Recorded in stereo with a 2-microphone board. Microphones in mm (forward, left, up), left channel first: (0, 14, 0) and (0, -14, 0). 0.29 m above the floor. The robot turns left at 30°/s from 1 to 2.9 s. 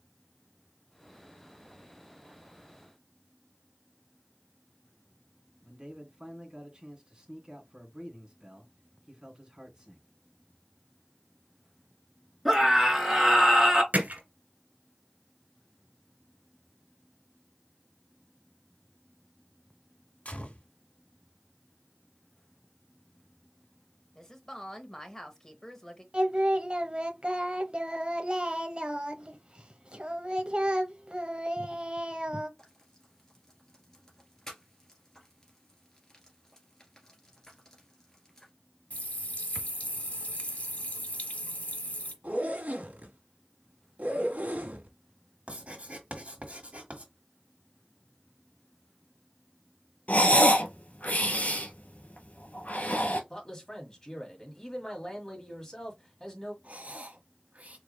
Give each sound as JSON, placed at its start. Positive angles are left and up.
{"t": 5.6, "sound": "a man speaking", "side_deg": -20, "distance_m": 2.0}
{"t": 12.4, "sound": "a scream", "side_deg": 0, "distance_m": 3.0}
{"t": 13.9, "sound": "hammering", "side_deg": -70, "distance_m": 1.7}
{"t": 20.2, "sound": "a gunshot", "side_deg": 50, "distance_m": 1.1}
{"t": 24.1, "sound": "a woman speaking", "side_deg": 20, "distance_m": 0.9}
{"t": 26.1, "sound": "singing", "side_deg": -35, "distance_m": 0.7}
{"t": 32.6, "sound": "frying", "side_deg": 20, "distance_m": 1.8}
{"t": 38.9, "sound": "a running tap", "side_deg": 60, "distance_m": 1.2}
{"t": 42.2, "sound": "a zipper", "side_deg": -65, "distance_m": 1.3}
{"t": 45.5, "sound": "writing", "side_deg": -50, "distance_m": 1.7}
{"t": 50.1, "sound": "breathing", "side_deg": 70, "distance_m": 1.3}
{"t": 53.3, "sound": "a man speaking", "side_deg": 20, "distance_m": 1.8}
{"t": 56.6, "sound": "breathing", "side_deg": -60, "distance_m": 1.1}